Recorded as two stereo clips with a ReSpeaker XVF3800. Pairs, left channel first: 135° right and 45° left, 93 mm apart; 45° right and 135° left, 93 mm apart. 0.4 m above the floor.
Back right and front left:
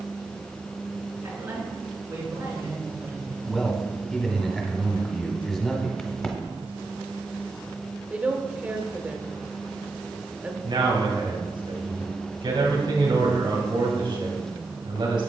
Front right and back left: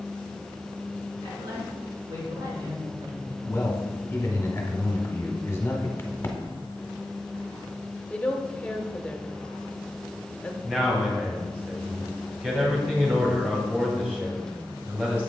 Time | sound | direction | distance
1.2 | a woman speaking | 115° left | 4 m
3.5 | a man speaking | 60° right | 1.1 m
6.0 | a crack | 70° right | 1.0 m
8.1 | a woman speaking | 10° left | 0.8 m
10.6 | a man speaking | 65° left | 2 m